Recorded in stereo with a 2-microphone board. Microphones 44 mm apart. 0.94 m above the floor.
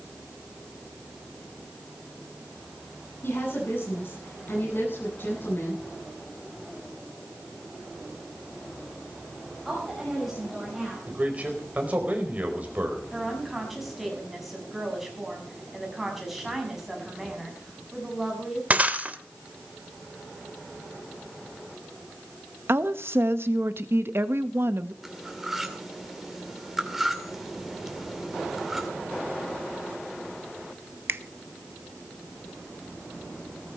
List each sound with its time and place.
3.2 s a woman speaking: 55° left (ahead or behind), 9.5 m
9.7 s a woman speaking: 5° right (ahead or behind), 6 m
11.1 s a man speaking: 35° right (ahead or behind), 4.5 m
13.1 s a woman speaking: 5° right (ahead or behind), 6 m
18.7 s breaking glass: 35° right (ahead or behind), 1.2 m
22.7 s a woman speaking: 60° right (ahead or behind), 1.1 m
25.0 s cutlery clinking: 5° right (ahead or behind), 2 m
31.1 s a finger snap: 60° right (ahead or behind), 0.7 m